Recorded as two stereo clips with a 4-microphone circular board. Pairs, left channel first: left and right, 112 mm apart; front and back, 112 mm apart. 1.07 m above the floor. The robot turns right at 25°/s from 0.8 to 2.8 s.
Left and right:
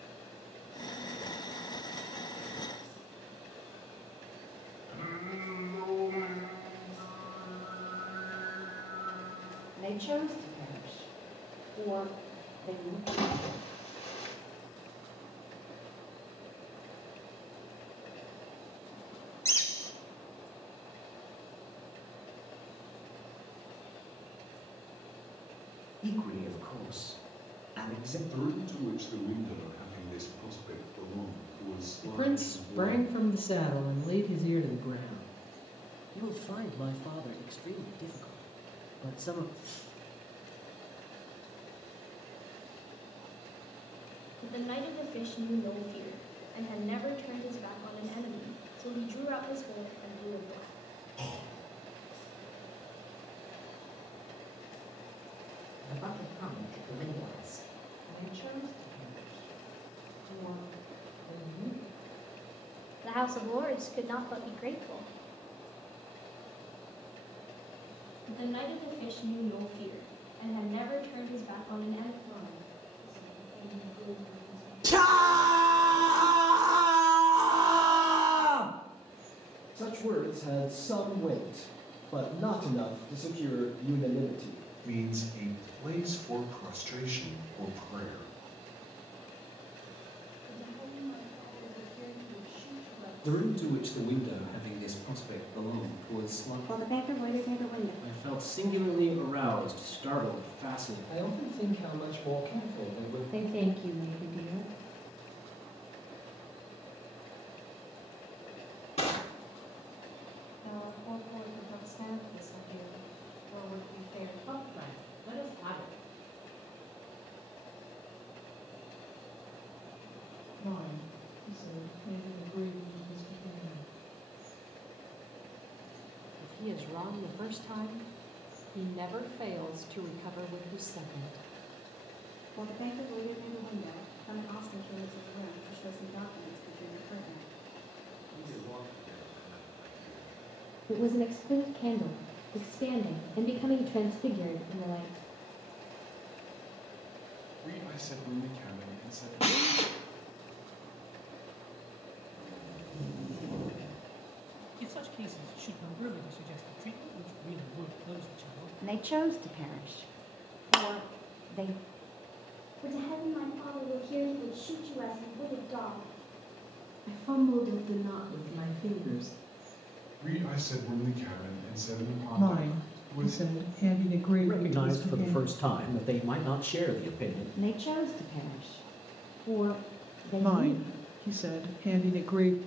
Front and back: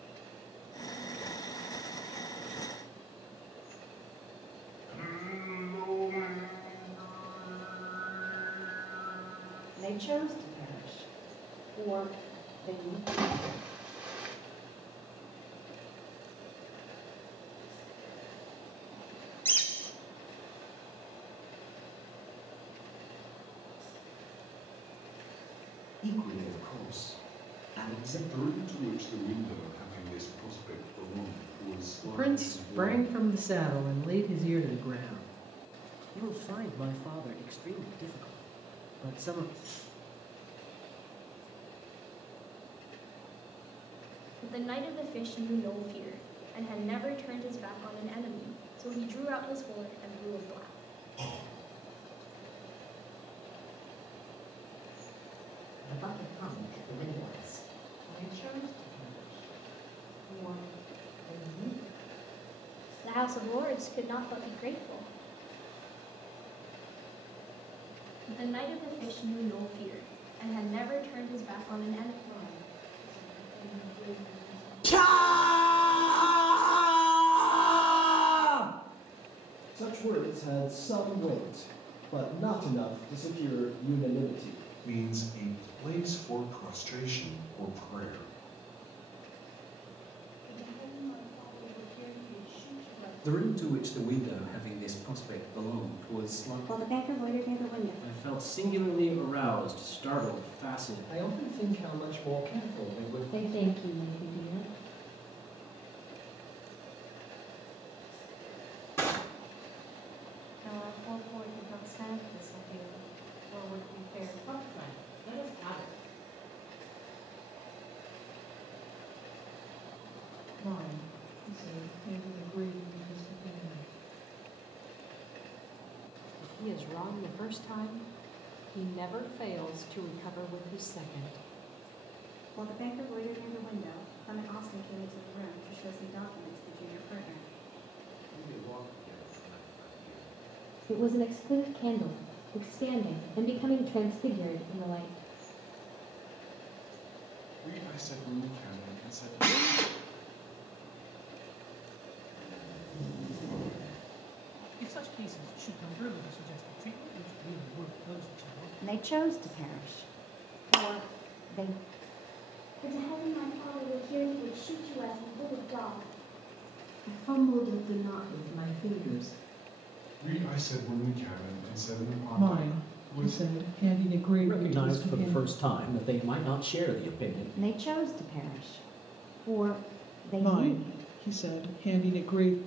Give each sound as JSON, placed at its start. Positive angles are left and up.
{"t": 4.9, "sound": "singing", "azimuth_deg": 50, "distance_m": 4.0}
{"t": 9.8, "sound": "a woman speaking", "azimuth_deg": 20, "distance_m": 4.0}
{"t": 13.1, "sound": "a splash", "azimuth_deg": 100, "distance_m": 1.1}
{"t": 19.4, "sound": "a bird", "azimuth_deg": 50, "distance_m": 0.7}
{"t": 26.0, "sound": "a man speaking", "azimuth_deg": -10, "distance_m": 1.5}
{"t": 28.3, "sound": "a man speaking", "azimuth_deg": 40, "distance_m": 4.0}
{"t": 32.0, "sound": "a woman speaking", "azimuth_deg": 105, "distance_m": 1.1}
{"t": 36.1, "sound": "a man speaking", "azimuth_deg": 110, "distance_m": 0.7}
{"t": 39.5, "sound": "cutlery clinking", "azimuth_deg": 20, "distance_m": 3.5}
{"t": 44.4, "sound": "a woman speaking", "azimuth_deg": 90, "distance_m": 1.3}
{"t": 51.2, "sound": "a clunk", "azimuth_deg": 10, "distance_m": 3.0}
{"t": 55.8, "sound": "a man speaking", "azimuth_deg": 0, "distance_m": 3.0}
{"t": 58.1, "sound": "a woman speaking", "azimuth_deg": 60, "distance_m": 3.5}
{"t": 63.0, "sound": "a woman speaking", "azimuth_deg": 10, "distance_m": 1.1}
{"t": 68.3, "sound": "a woman speaking", "azimuth_deg": 70, "distance_m": 3.0}
{"t": 72.2, "sound": "a woman speaking", "azimuth_deg": -5, "distance_m": 4.0}
{"t": 74.8, "sound": "a scream", "azimuth_deg": -35, "distance_m": 1.2}
{"t": 79.8, "sound": "a man speaking", "azimuth_deg": 15, "distance_m": 1.2}
{"t": 84.8, "sound": "a man speaking", "azimuth_deg": -20, "distance_m": 1.6}
{"t": 90.5, "sound": "a woman speaking", "azimuth_deg": -15, "distance_m": 1.8}
{"t": 93.2, "sound": "a man speaking", "azimuth_deg": 55, "distance_m": 2.0}
{"t": 96.7, "sound": "a woman speaking", "azimuth_deg": 40, "distance_m": 1.8}
{"t": 98.0, "sound": "a man speaking", "azimuth_deg": -40, "distance_m": 2.0}
{"t": 101.1, "sound": "a man speaking", "azimuth_deg": 40, "distance_m": 2.5}
{"t": 103.3, "sound": "a woman speaking", "azimuth_deg": -15, "distance_m": 0.8}
{"t": 109.0, "sound": "crushing", "azimuth_deg": 70, "distance_m": 1.7}
{"t": 110.6, "sound": "a woman speaking", "azimuth_deg": 75, "distance_m": 2.0}
{"t": 114.5, "sound": "a woman speaking", "azimuth_deg": -40, "distance_m": 3.0}
{"t": 120.6, "sound": "a woman speaking", "azimuth_deg": 75, "distance_m": 2.0}
{"t": 126.4, "sound": "a woman speaking", "azimuth_deg": -45, "distance_m": 0.8}
{"t": 132.6, "sound": "a woman speaking", "azimuth_deg": 45, "distance_m": 1.9}
{"t": 138.3, "sound": "a man speaking", "azimuth_deg": 0, "distance_m": 4.0}
{"t": 140.9, "sound": "a woman speaking", "azimuth_deg": 45, "distance_m": 0.8}
{"t": 147.6, "sound": "a man speaking", "azimuth_deg": 10, "distance_m": 1.5}
{"t": 149.4, "sound": "a drill", "azimuth_deg": 70, "distance_m": 0.7}
{"t": 152.3, "sound": "tape being pulled", "azimuth_deg": -60, "distance_m": 1.0}
{"t": 154.8, "sound": "a man speaking", "azimuth_deg": -60, "distance_m": 1.0}
{"t": 158.8, "sound": "a woman speaking", "azimuth_deg": -40, "distance_m": 0.5}
{"t": 160.7, "sound": "a clap", "azimuth_deg": -175, "distance_m": 0.6}
{"t": 162.8, "sound": "a woman speaking", "azimuth_deg": 5, "distance_m": 2.5}
{"t": 167.1, "sound": "a woman speaking", "azimuth_deg": -35, "distance_m": 2.0}
{"t": 170.2, "sound": "a man speaking", "azimuth_deg": -20, "distance_m": 3.0}
{"t": 172.4, "sound": "a woman speaking", "azimuth_deg": 150, "distance_m": 0.9}
{"t": 174.4, "sound": "a man speaking", "azimuth_deg": 25, "distance_m": 0.8}
{"t": 177.6, "sound": "a woman speaking", "azimuth_deg": 85, "distance_m": 0.5}
{"t": 180.4, "sound": "a woman speaking", "azimuth_deg": -15, "distance_m": 0.6}